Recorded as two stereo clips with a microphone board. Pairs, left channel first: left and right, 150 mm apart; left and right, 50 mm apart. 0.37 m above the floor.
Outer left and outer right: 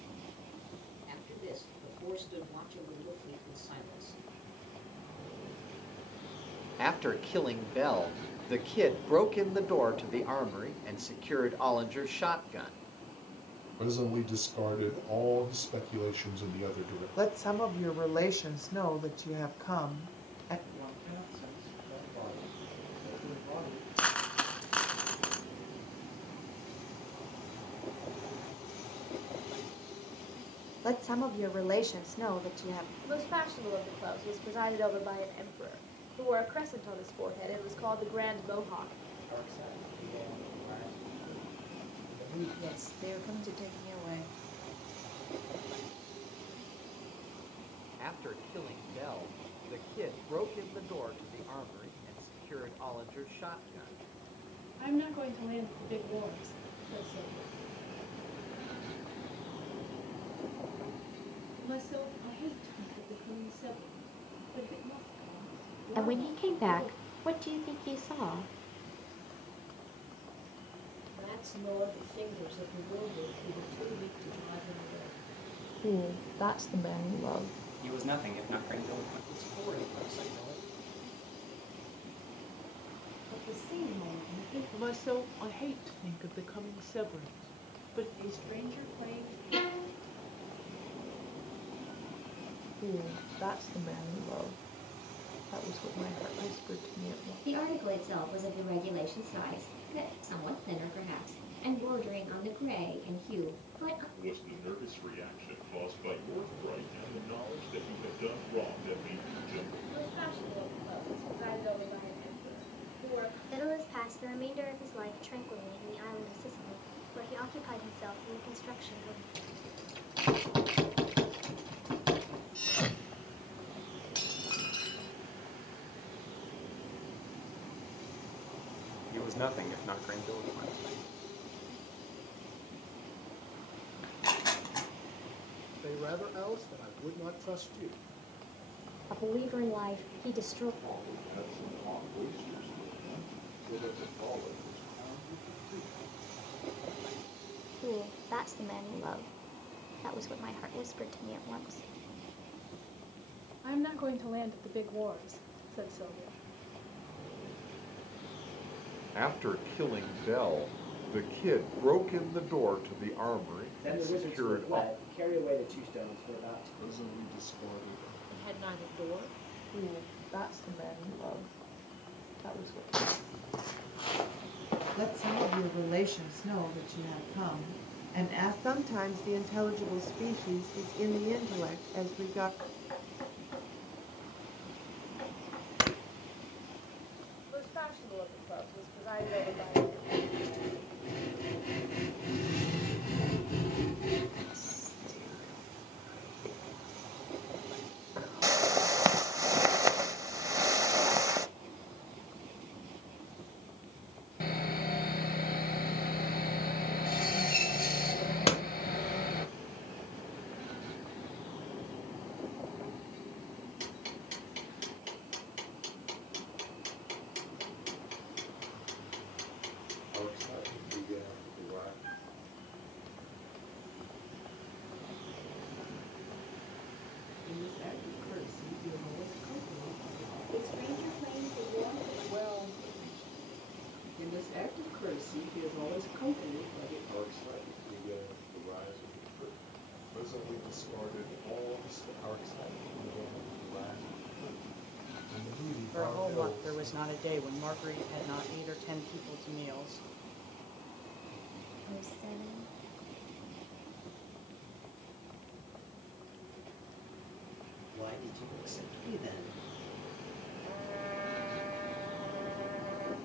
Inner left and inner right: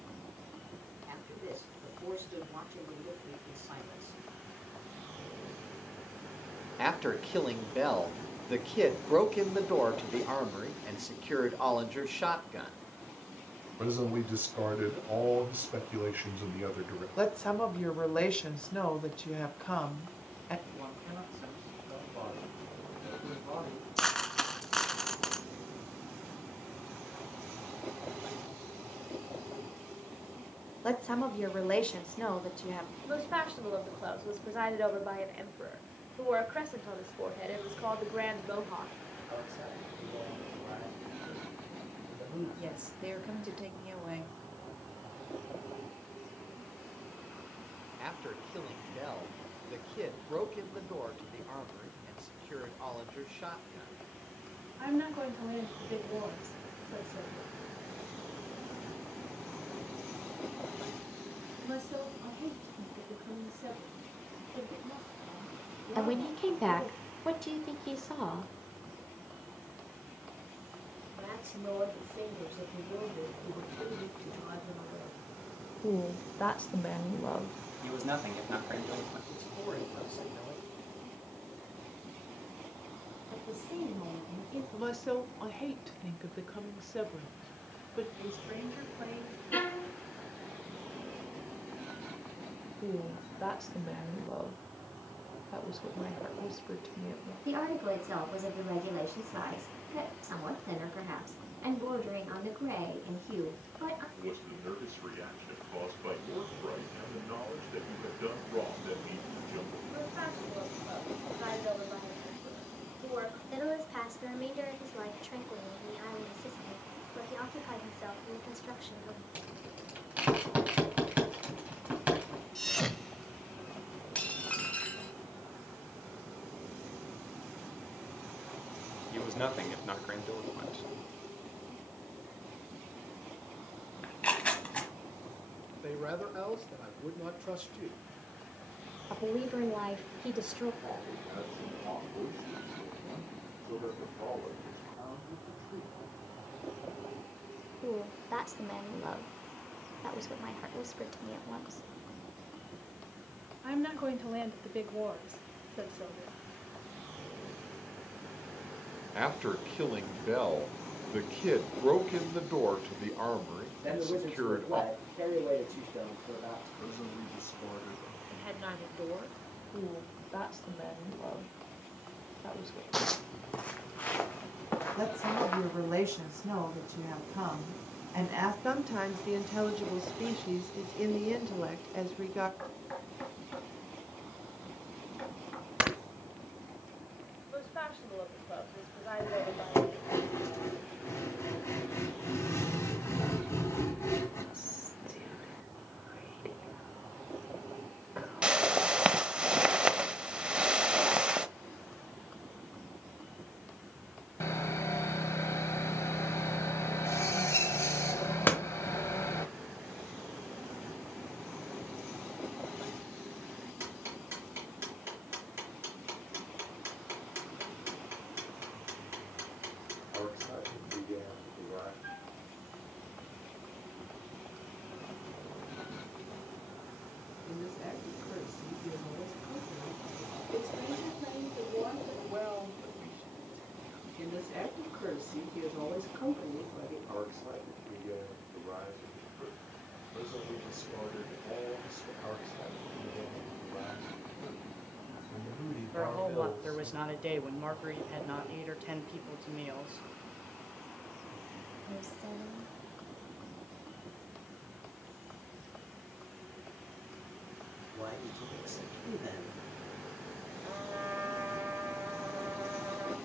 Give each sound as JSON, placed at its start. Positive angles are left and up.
{"t": 1.1, "sound": "a man speaking", "side_deg": -60, "distance_m": 2.5}
{"t": 6.8, "sound": "a man speaking", "side_deg": 0, "distance_m": 1.1}
{"t": 13.8, "sound": "a man speaking", "side_deg": -40, "distance_m": 2.0}
{"t": 17.2, "sound": "a woman speaking", "side_deg": 20, "distance_m": 1.3}
{"t": 20.7, "sound": "a man speaking", "side_deg": -75, "distance_m": 4.0}
{"t": 24.0, "sound": "a dropped coin", "side_deg": 10, "distance_m": 0.6}
{"t": 30.8, "sound": "a woman speaking", "side_deg": 20, "distance_m": 1.1}
{"t": 33.0, "sound": "a woman speaking", "side_deg": -25, "distance_m": 1.2}
{"t": 39.3, "sound": "a man speaking", "side_deg": -75, "distance_m": 5.0}
{"t": 42.6, "sound": "a woman speaking", "side_deg": -25, "distance_m": 1.5}
{"t": 48.0, "sound": "a man speaking", "side_deg": -15, "distance_m": 0.9}
{"t": 54.8, "sound": "a woman speaking", "side_deg": -55, "distance_m": 1.9}
{"t": 61.6, "sound": "a woman speaking", "side_deg": -75, "distance_m": 4.5}
{"t": 66.0, "sound": "a woman speaking", "side_deg": 5, "distance_m": 0.9}
{"t": 71.2, "sound": "a woman speaking", "side_deg": -50, "distance_m": 4.5}
{"t": 75.8, "sound": "a woman speaking", "side_deg": 25, "distance_m": 0.9}
{"t": 77.8, "sound": "a man speaking", "side_deg": -60, "distance_m": 1.6}
{"t": 79.3, "sound": "a man speaking", "side_deg": 25, "distance_m": 2.5}
{"t": 83.3, "sound": "a woman speaking", "side_deg": -45, "distance_m": 3.5}
{"t": 84.7, "sound": "a woman speaking", "side_deg": 5, "distance_m": 0.9}
{"t": 88.2, "sound": "a woman speaking", "side_deg": -55, "distance_m": 2.5}
{"t": 89.5, "sound": "a violin", "side_deg": 40, "distance_m": 0.7}
{"t": 92.8, "sound": "a woman speaking", "side_deg": 5, "distance_m": 1.0}
{"t": 97.5, "sound": "a woman speaking", "side_deg": -75, "distance_m": 3.5}
{"t": 104.2, "sound": "a man speaking", "side_deg": -70, "distance_m": 4.0}
{"t": 109.9, "sound": "a woman speaking", "side_deg": -75, "distance_m": 5.0}
{"t": 113.5, "sound": "a woman speaking", "side_deg": -5, "distance_m": 1.5}
{"t": 119.3, "sound": "a rattle", "side_deg": -30, "distance_m": 3.0}
{"t": 122.5, "sound": "a thud", "side_deg": 5, "distance_m": 0.8}
{"t": 124.2, "sound": "dishes clattering", "side_deg": 30, "distance_m": 0.9}
{"t": 129.1, "sound": "a man speaking", "side_deg": 20, "distance_m": 1.0}
{"t": 134.0, "sound": "tearing paper", "side_deg": 25, "distance_m": 1.4}
{"t": 135.8, "sound": "a man speaking", "side_deg": -25, "distance_m": 1.0}
{"t": 139.1, "sound": "a woman speaking", "side_deg": -20, "distance_m": 1.5}
{"t": 140.8, "sound": "a man speaking", "side_deg": -80, "distance_m": 4.5}
{"t": 147.8, "sound": "a woman speaking", "side_deg": 0, "distance_m": 0.8}
{"t": 153.6, "sound": "a woman speaking", "side_deg": -25, "distance_m": 1.2}
{"t": 159.2, "sound": "a man speaking", "side_deg": -15, "distance_m": 1.0}
{"t": 163.8, "sound": "a man speaking", "side_deg": -75, "distance_m": 4.5}
{"t": 166.8, "sound": "a man speaking", "side_deg": 50, "distance_m": 1.4}
{"t": 168.3, "sound": "a woman speaking", "side_deg": -30, "distance_m": 1.0}
{"t": 169.7, "sound": "a woman speaking", "side_deg": 15, "distance_m": 1.2}
{"t": 172.9, "sound": "footsteps", "side_deg": 5, "distance_m": 0.7}
{"t": 175.0, "sound": "a woman speaking", "side_deg": -65, "distance_m": 3.0}
{"t": 178.6, "sound": "a woman speaking", "side_deg": -20, "distance_m": 0.9}
{"t": 182.6, "sound": "knocking", "side_deg": 15, "distance_m": 3.5}
{"t": 185.8, "sound": "snoring", "side_deg": -25, "distance_m": 1.0}
{"t": 187.5, "sound": "a woman speaking", "side_deg": 25, "distance_m": 1.5}
{"t": 189.2, "sound": "cutlery clinking", "side_deg": 65, "distance_m": 1.6}
{"t": 194.5, "sound": "whispering", "side_deg": -25, "distance_m": 1.0}
{"t": 198.4, "sound": "a whoosh", "side_deg": -20, "distance_m": 0.5}
{"t": 204.4, "sound": "sawing", "side_deg": 65, "distance_m": 0.6}
{"t": 208.5, "sound": "a door slam", "side_deg": 40, "distance_m": 1.0}
{"t": 213.8, "sound": "ticking", "side_deg": -55, "distance_m": 4.5}
{"t": 220.1, "sound": "a man speaking", "side_deg": -75, "distance_m": 4.0}
{"t": 222.0, "sound": "a flute", "side_deg": -50, "distance_m": 2.5}
{"t": 227.5, "sound": "a woman speaking", "side_deg": -5, "distance_m": 3.0}
{"t": 230.5, "sound": "a woman speaking", "side_deg": -65, "distance_m": 6.0}
{"t": 232.2, "sound": "a woman speaking", "side_deg": -35, "distance_m": 1.9}
{"t": 234.2, "sound": "a woman speaking", "side_deg": -35, "distance_m": 3.5}
{"t": 237.1, "sound": "a man speaking", "side_deg": -70, "distance_m": 3.5}
{"t": 240.1, "sound": "a man speaking", "side_deg": 25, "distance_m": 1.9}
{"t": 242.2, "sound": "a man speaking", "side_deg": 25, "distance_m": 1.6}
{"t": 245.9, "sound": "a man speaking", "side_deg": -25, "distance_m": 1.0}
{"t": 251.8, "sound": "a woman speaking", "side_deg": -60, "distance_m": 2.0}
{"t": 257.9, "sound": "a man speaking", "side_deg": -55, "distance_m": 5.0}
{"t": 260.6, "sound": "a trumpet", "side_deg": -65, "distance_m": 5.0}